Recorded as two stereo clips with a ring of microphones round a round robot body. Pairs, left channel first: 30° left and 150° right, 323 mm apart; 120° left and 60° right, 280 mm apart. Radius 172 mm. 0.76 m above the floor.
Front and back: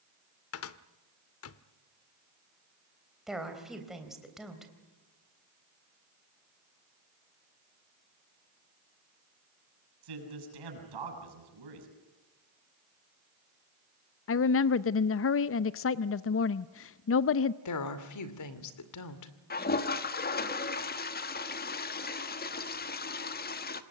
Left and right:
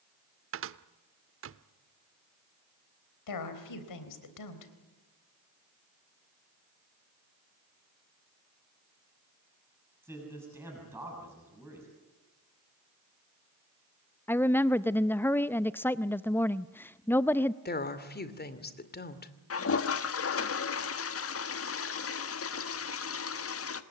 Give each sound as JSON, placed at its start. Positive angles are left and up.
{"t": 0.5, "sound": "a cupboard door", "azimuth_deg": -20, "distance_m": 0.7}
{"t": 3.3, "sound": "a woman speaking", "azimuth_deg": 120, "distance_m": 3.5}
{"t": 10.0, "sound": "a man speaking", "azimuth_deg": -145, "distance_m": 8.5}
{"t": 14.3, "sound": "a woman speaking", "azimuth_deg": 40, "distance_m": 0.6}
{"t": 17.6, "sound": "a woman speaking", "azimuth_deg": 65, "distance_m": 2.5}
{"t": 19.5, "sound": "a toilet flushing", "azimuth_deg": 90, "distance_m": 1.4}